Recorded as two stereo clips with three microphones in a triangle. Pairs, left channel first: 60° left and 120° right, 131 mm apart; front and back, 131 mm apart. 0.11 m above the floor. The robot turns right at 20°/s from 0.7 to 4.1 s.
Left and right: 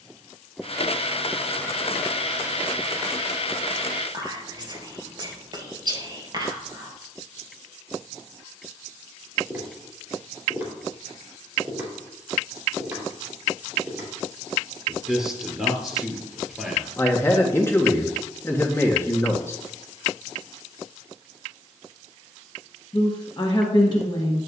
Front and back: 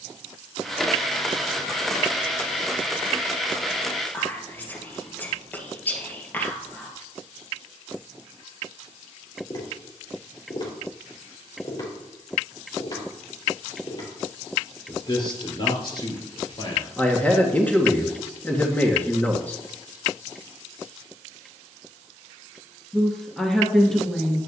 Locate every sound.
4.1 s whispering: 70° right, 1.9 m
9.5 s tapping: 50° right, 3 m
14.9 s a man speaking: 35° right, 2.5 m
17.0 s a man speaking: 50° left, 1.6 m
22.9 s a woman speaking: 85° left, 1.5 m